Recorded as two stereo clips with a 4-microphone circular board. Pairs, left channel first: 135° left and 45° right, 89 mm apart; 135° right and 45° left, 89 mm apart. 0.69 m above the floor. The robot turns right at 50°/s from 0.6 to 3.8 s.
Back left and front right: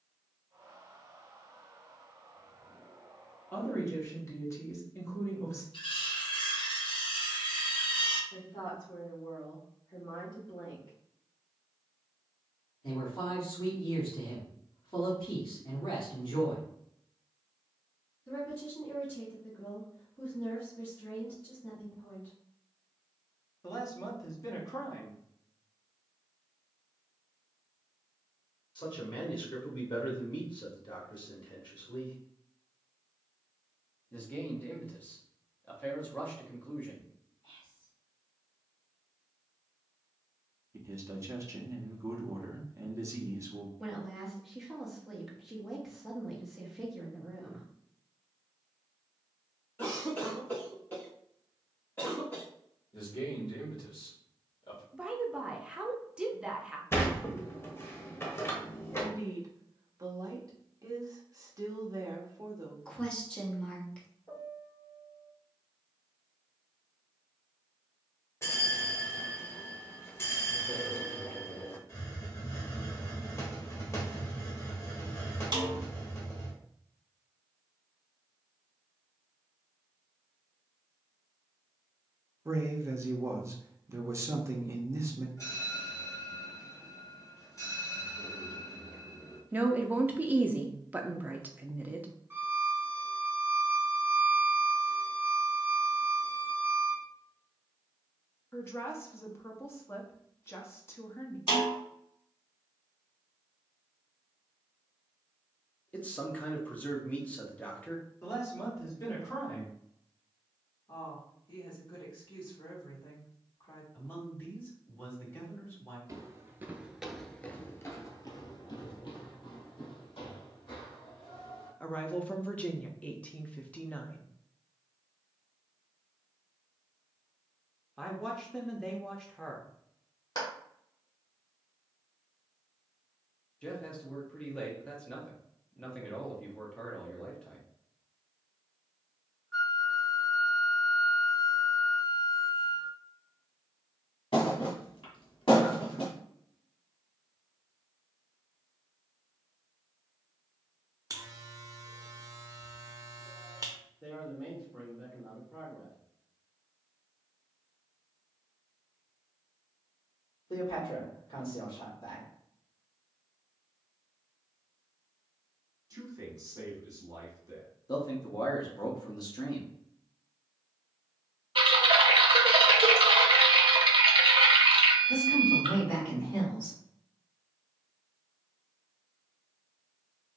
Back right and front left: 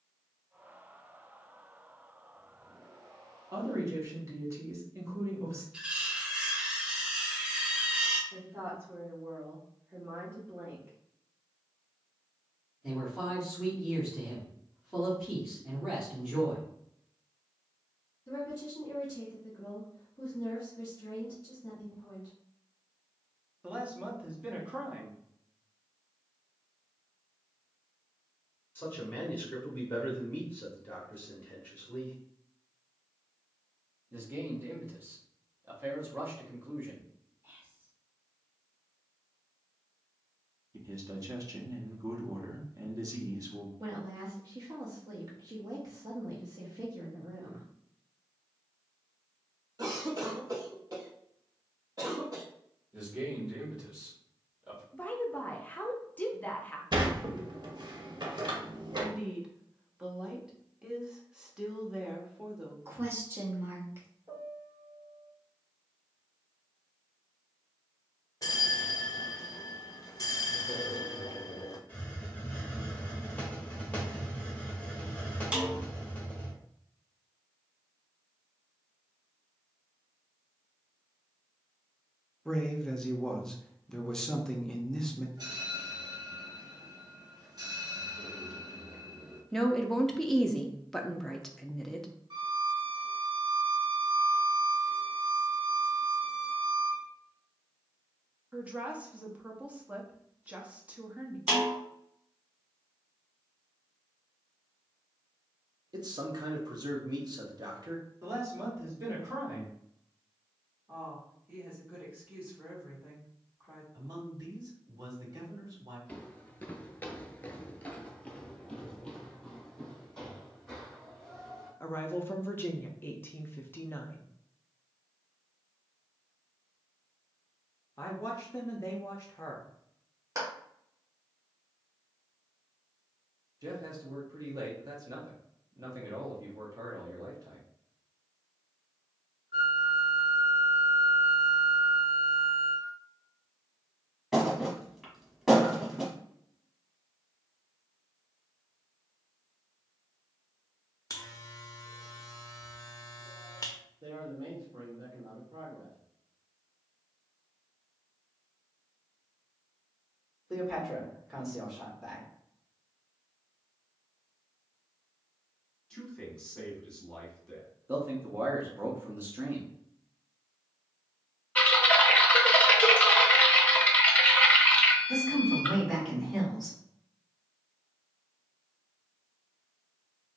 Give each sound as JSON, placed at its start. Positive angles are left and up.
{"t": 3.5, "sound": "a woman speaking", "azimuth_deg": 75, "distance_m": 1.4}
{"t": 5.7, "sound": "cutlery clinking", "azimuth_deg": 125, "distance_m": 0.8}
{"t": 8.3, "sound": "a woman speaking", "azimuth_deg": 110, "distance_m": 1.4}
{"t": 12.8, "sound": "a man speaking", "azimuth_deg": 125, "distance_m": 1.7}
{"t": 18.3, "sound": "a woman speaking", "azimuth_deg": 175, "distance_m": 1.3}
{"t": 23.6, "sound": "a man speaking", "azimuth_deg": 115, "distance_m": 1.0}
{"t": 28.8, "sound": "a man speaking", "azimuth_deg": 160, "distance_m": 1.1}
{"t": 34.1, "sound": "a man speaking", "azimuth_deg": 80, "distance_m": 1.0}
{"t": 37.4, "sound": "whispering", "azimuth_deg": 110, "distance_m": 1.8}
{"t": 40.7, "sound": "a man speaking", "azimuth_deg": 5, "distance_m": 1.0}
{"t": 43.8, "sound": "a woman speaking", "azimuth_deg": 40, "distance_m": 1.4}
{"t": 49.8, "sound": "a cough", "azimuth_deg": 75, "distance_m": 1.6}
{"t": 52.9, "sound": "a man speaking", "azimuth_deg": 125, "distance_m": 2.0}
{"t": 54.9, "sound": "a woman speaking", "azimuth_deg": -105, "distance_m": 0.6}
{"t": 56.9, "sound": "a sliding door", "azimuth_deg": 75, "distance_m": 0.7}
{"t": 59.0, "sound": "a woman speaking", "azimuth_deg": -30, "distance_m": 0.9}
{"t": 62.9, "sound": "a woman speaking", "azimuth_deg": 65, "distance_m": 1.0}
{"t": 64.3, "sound": "a piano", "azimuth_deg": 75, "distance_m": 1.7}
{"t": 68.4, "sound": "a bell", "azimuth_deg": -170, "distance_m": 0.6}
{"t": 71.9, "sound": "a hiss", "azimuth_deg": 160, "distance_m": 1.2}
{"t": 75.5, "sound": "a snare drum", "azimuth_deg": -25, "distance_m": 1.1}
{"t": 82.5, "sound": "a man speaking", "azimuth_deg": -55, "distance_m": 0.7}
{"t": 85.4, "sound": "a bell", "azimuth_deg": 85, "distance_m": 2.0}
{"t": 89.5, "sound": "a woman speaking", "azimuth_deg": -55, "distance_m": 0.5}
{"t": 92.3, "sound": "a violin", "azimuth_deg": 25, "distance_m": 1.9}
{"t": 98.5, "sound": "a woman speaking", "azimuth_deg": 105, "distance_m": 0.8}
{"t": 101.5, "sound": "a snare drum", "azimuth_deg": 120, "distance_m": 1.6}
{"t": 105.9, "sound": "a man speaking", "azimuth_deg": 65, "distance_m": 0.9}
{"t": 108.2, "sound": "a man speaking", "azimuth_deg": 90, "distance_m": 2.0}
{"t": 110.9, "sound": "a woman speaking", "azimuth_deg": 115, "distance_m": 1.9}
{"t": 113.9, "sound": "a man speaking", "azimuth_deg": 70, "distance_m": 2.0}
{"t": 116.1, "sound": "footsteps", "azimuth_deg": -70, "distance_m": 0.8}
{"t": 121.8, "sound": "a woman speaking", "azimuth_deg": -165, "distance_m": 0.5}
{"t": 128.0, "sound": "a man speaking", "azimuth_deg": -150, "distance_m": 0.5}
{"t": 130.3, "sound": "a clap", "azimuth_deg": 95, "distance_m": 1.4}
{"t": 133.6, "sound": "a man speaking", "azimuth_deg": 60, "distance_m": 0.9}
{"t": 139.5, "sound": "a flute", "azimuth_deg": 45, "distance_m": 1.0}
{"t": 144.3, "sound": "a thud", "azimuth_deg": 135, "distance_m": 1.3}
{"t": 151.1, "sound": "a buzzer", "azimuth_deg": -90, "distance_m": 0.5}
{"t": 154.0, "sound": "a man speaking", "azimuth_deg": 40, "distance_m": 1.3}
{"t": 160.5, "sound": "a man speaking", "azimuth_deg": 130, "distance_m": 2.0}
{"t": 165.9, "sound": "a man speaking", "azimuth_deg": -60, "distance_m": 1.4}
{"t": 167.9, "sound": "a man speaking", "azimuth_deg": 105, "distance_m": 0.9}
{"t": 171.6, "sound": "typing on a keyboard", "azimuth_deg": -60, "distance_m": 0.8}
{"t": 175.1, "sound": "a woman speaking", "azimuth_deg": 135, "distance_m": 2.0}